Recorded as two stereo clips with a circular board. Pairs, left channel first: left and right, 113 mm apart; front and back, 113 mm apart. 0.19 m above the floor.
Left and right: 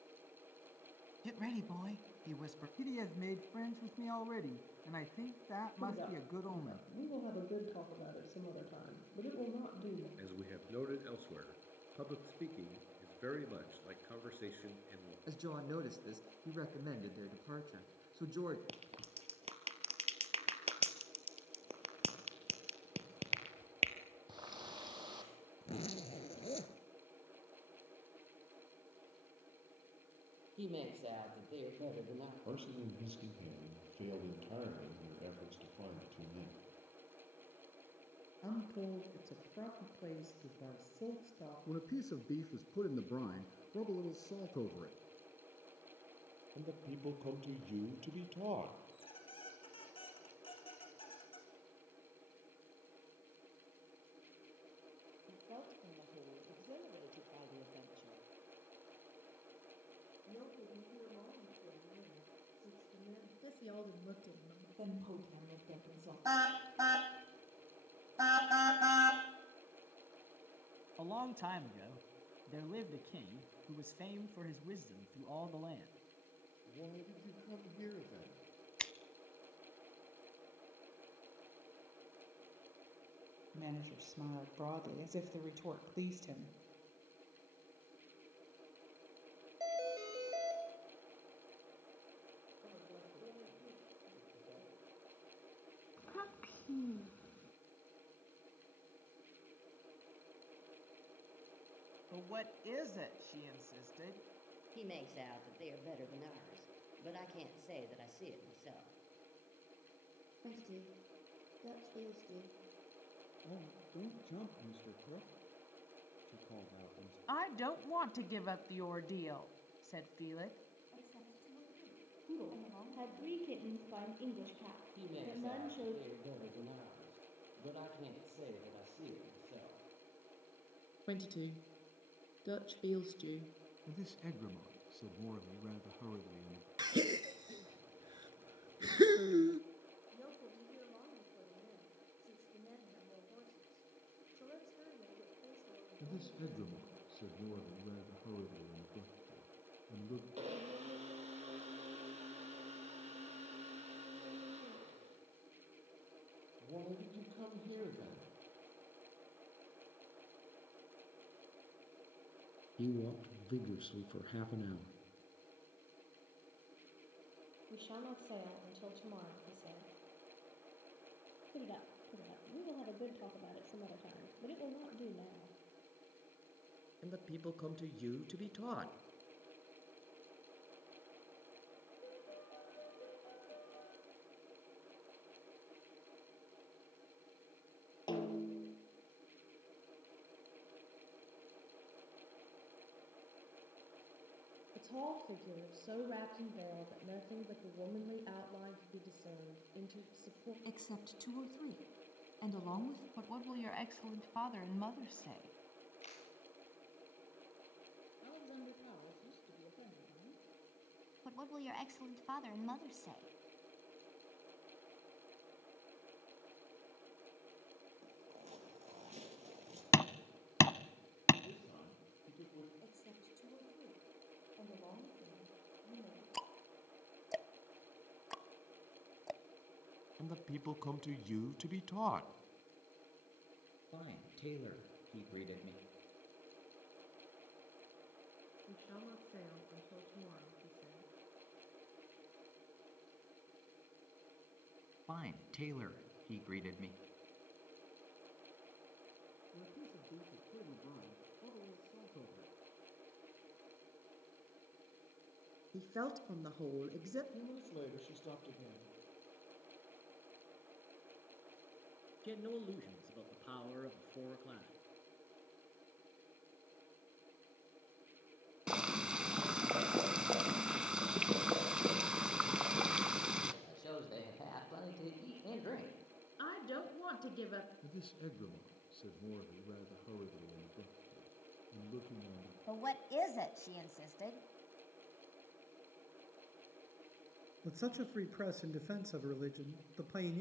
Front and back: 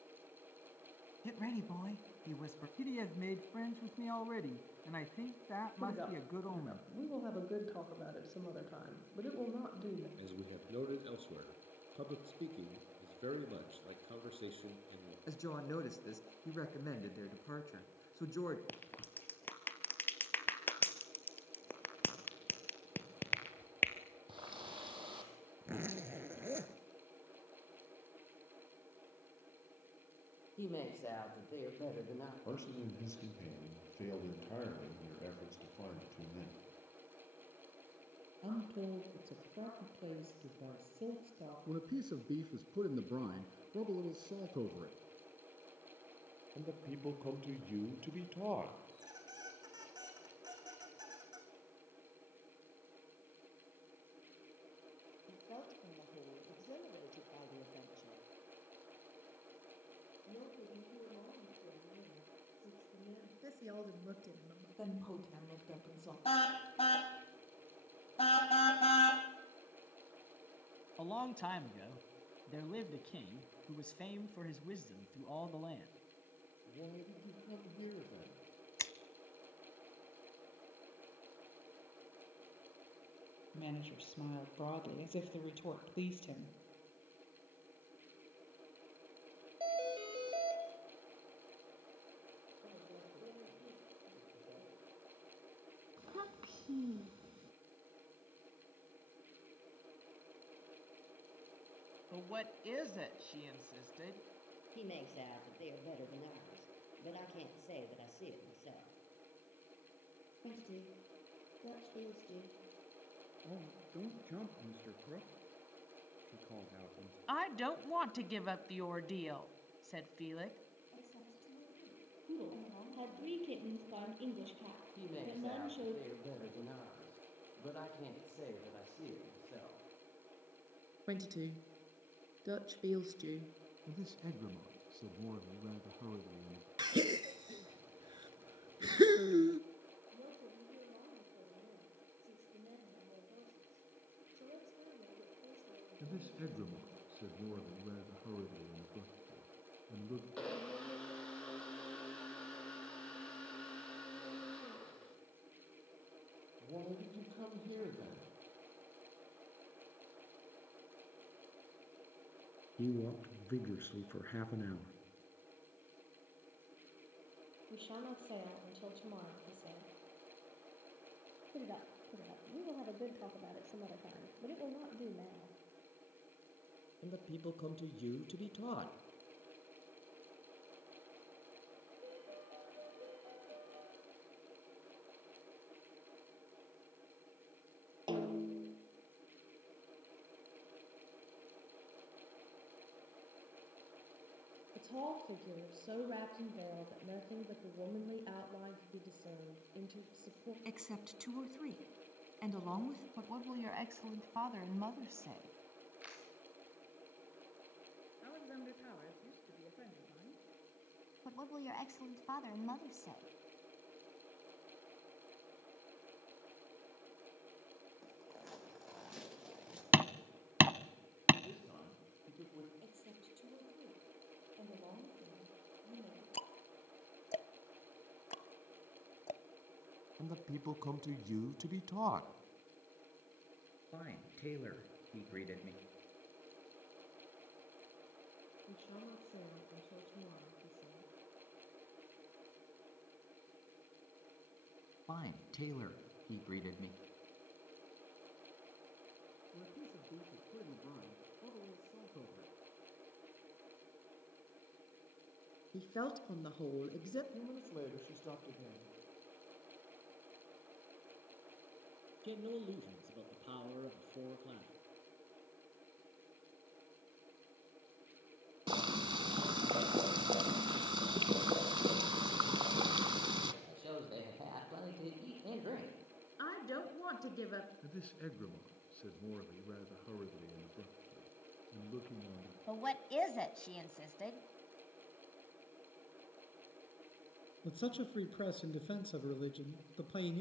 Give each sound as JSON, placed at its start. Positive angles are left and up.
{"t": 1.2, "sound": "a man speaking", "azimuth_deg": -5, "distance_m": 1.3}
{"t": 2.8, "sound": "a man speaking", "azimuth_deg": 55, "distance_m": 1.2}
{"t": 5.8, "sound": "a woman speaking", "azimuth_deg": 85, "distance_m": 7.0}
{"t": 10.2, "sound": "a man speaking", "azimuth_deg": -160, "distance_m": 3.5}
{"t": 15.3, "sound": "a woman speaking", "azimuth_deg": -50, "distance_m": 2.0}
{"t": 18.7, "sound": "a crack", "azimuth_deg": -70, "distance_m": 1.8}
{"t": 24.3, "sound": "a running tap", "azimuth_deg": -140, "distance_m": 5.0}
{"t": 25.6, "sound": "a zipper", "azimuth_deg": 110, "distance_m": 1.4}
{"t": 30.6, "sound": "a woman speaking", "azimuth_deg": -70, "distance_m": 8.0}
{"t": 32.5, "sound": "a man speaking", "azimuth_deg": -65, "distance_m": 5.5}
{"t": 38.4, "sound": "a woman speaking", "azimuth_deg": 150, "distance_m": 4.5}
{"t": 41.7, "sound": "a man speaking", "azimuth_deg": 140, "distance_m": 1.8}
{"t": 46.5, "sound": "a man speaking", "azimuth_deg": -105, "distance_m": 3.5}
{"t": 48.9, "sound": "a squeak", "azimuth_deg": 125, "distance_m": 3.5}
{"t": 55.3, "sound": "a woman speaking", "azimuth_deg": -50, "distance_m": 4.0}
{"t": 60.3, "sound": "a woman speaking", "azimuth_deg": 35, "distance_m": 6.0}
{"t": 63.4, "sound": "a woman speaking", "azimuth_deg": 125, "distance_m": 3.5}
{"t": 64.8, "sound": "a woman speaking", "azimuth_deg": -90, "distance_m": 7.5}
{"t": 66.2, "sound": "a car horn", "azimuth_deg": -30, "distance_m": 4.0}
{"t": 71.0, "sound": "a man speaking", "azimuth_deg": -60, "distance_m": 1.1}
{"t": 76.7, "sound": "a man speaking", "azimuth_deg": 30, "distance_m": 4.5}
{"t": 78.8, "sound": "scissors", "azimuth_deg": 20, "distance_m": 0.8}
{"t": 83.5, "sound": "a woman speaking", "azimuth_deg": -35, "distance_m": 4.0}
{"t": 89.6, "sound": "a doorbell", "azimuth_deg": -140, "distance_m": 5.0}
{"t": 92.6, "sound": "a woman speaking", "azimuth_deg": -160, "distance_m": 6.0}
{"t": 96.0, "sound": "a child speaking", "azimuth_deg": 160, "distance_m": 0.9}
{"t": 102.1, "sound": "a woman speaking", "azimuth_deg": -115, "distance_m": 1.3}
{"t": 104.8, "sound": "a woman speaking", "azimuth_deg": -5, "distance_m": 5.0}
{"t": 110.4, "sound": "a woman speaking", "azimuth_deg": -35, "distance_m": 5.0}
{"t": 113.4, "sound": "a man speaking", "azimuth_deg": 110, "distance_m": 2.5}
{"t": 117.3, "sound": "a woman speaking", "azimuth_deg": 90, "distance_m": 1.1}
{"t": 120.9, "sound": "a woman speaking", "azimuth_deg": 15, "distance_m": 9.0}
{"t": 122.3, "sound": "a woman speaking", "azimuth_deg": -160, "distance_m": 6.0}
{"t": 125.0, "sound": "a woman speaking", "azimuth_deg": -75, "distance_m": 8.0}
{"t": 131.1, "sound": "a woman speaking", "azimuth_deg": 130, "distance_m": 2.5}
{"t": 133.9, "sound": "a man speaking", "azimuth_deg": 180, "distance_m": 1.2}
{"t": 136.8, "sound": "a gasp", "azimuth_deg": -135, "distance_m": 1.0}
{"t": 140.1, "sound": "a woman speaking", "azimuth_deg": 175, "distance_m": 7.5}
{"t": 146.0, "sound": "a man speaking", "azimuth_deg": 110, "distance_m": 2.5}
{"t": 150.4, "sound": "a blender", "azimuth_deg": -80, "distance_m": 4.5}
{"t": 156.6, "sound": "a man speaking", "azimuth_deg": -135, "distance_m": 6.5}
{"t": 162.8, "sound": "a man speaking", "azimuth_deg": 65, "distance_m": 2.5}
{"t": 167.7, "sound": "a woman speaking", "azimuth_deg": -135, "distance_m": 6.0}
{"t": 171.5, "sound": "a woman speaking", "azimuth_deg": 115, "distance_m": 4.5}
{"t": 177.0, "sound": "a man speaking", "azimuth_deg": 5, "distance_m": 2.5}
{"t": 182.0, "sound": "a piano", "azimuth_deg": 140, "distance_m": 4.5}
{"t": 188.1, "sound": "a snare drum", "azimuth_deg": 135, "distance_m": 4.0}
{"t": 194.8, "sound": "a woman speaking", "azimuth_deg": -135, "distance_m": 3.5}
{"t": 200.7, "sound": "a woman speaking", "azimuth_deg": 100, "distance_m": 2.0}
{"t": 203.2, "sound": "a woman speaking", "azimuth_deg": 155, "distance_m": 1.5}
{"t": 206.0, "sound": "a camera shutter", "azimuth_deg": 100, "distance_m": 6.5}
{"t": 208.2, "sound": "a woman speaking", "azimuth_deg": 75, "distance_m": 3.5}
{"t": 211.2, "sound": "a woman speaking", "azimuth_deg": 0, "distance_m": 1.3}
{"t": 218.0, "sound": "footsteps", "azimuth_deg": -90, "distance_m": 8.0}
{"t": 219.9, "sound": "hammering", "azimuth_deg": 125, "distance_m": 0.9}
{"t": 221.4, "sound": "a man speaking", "azimuth_deg": 100, "distance_m": 6.0}
{"t": 222.8, "sound": "a woman speaking", "azimuth_deg": 150, "distance_m": 7.0}
{"t": 226.3, "sound": "ticking", "azimuth_deg": 0, "distance_m": 0.6}
{"t": 230.2, "sound": "a man speaking", "azimuth_deg": -170, "distance_m": 1.3}
{"t": 233.9, "sound": "a man speaking", "azimuth_deg": 70, "distance_m": 4.0}
{"t": 238.7, "sound": "a woman speaking", "azimuth_deg": 20, "distance_m": 3.0}
{"t": 245.1, "sound": "a man speaking", "azimuth_deg": -15, "distance_m": 1.9}
{"t": 249.5, "sound": "a man speaking", "azimuth_deg": 60, "distance_m": 2.5}
{"t": 255.7, "sound": "a woman speaking", "azimuth_deg": -40, "distance_m": 2.5}
{"t": 257.3, "sound": "a man speaking", "azimuth_deg": 70, "distance_m": 5.0}
{"t": 262.2, "sound": "a man speaking", "azimuth_deg": 170, "distance_m": 3.0}
{"t": 268.7, "sound": "boiling", "azimuth_deg": -170, "distance_m": 1.8}
{"t": 273.6, "sound": "a man speaking", "azimuth_deg": 140, "distance_m": 8.0}
{"t": 276.4, "sound": "a woman speaking", "azimuth_deg": 50, "distance_m": 3.0}
{"t": 277.8, "sound": "a man speaking", "azimuth_deg": 75, "distance_m": 2.5}
{"t": 282.7, "sound": "a woman speaking", "azimuth_deg": 70, "distance_m": 1.2}
{"t": 287.6, "sound": "a man speaking", "azimuth_deg": -30, "distance_m": 3.0}